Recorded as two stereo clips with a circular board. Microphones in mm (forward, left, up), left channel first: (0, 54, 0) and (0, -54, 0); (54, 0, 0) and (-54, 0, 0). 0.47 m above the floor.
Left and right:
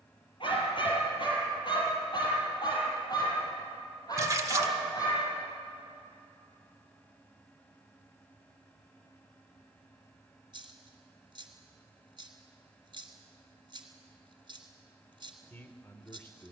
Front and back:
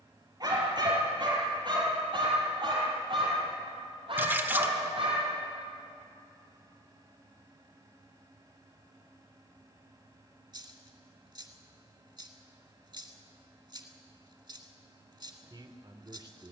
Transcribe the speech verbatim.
He understood.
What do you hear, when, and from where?
0.4 s a dog barking: 130° left, 5 m; by 5.2 s 145° left, 7.5 m
4.2 s a splash: 125° right, 1.5 m
10.5 s a dropped coin: 135° right, 2 m
15.5 s a man speaking: 155° left, 1.4 m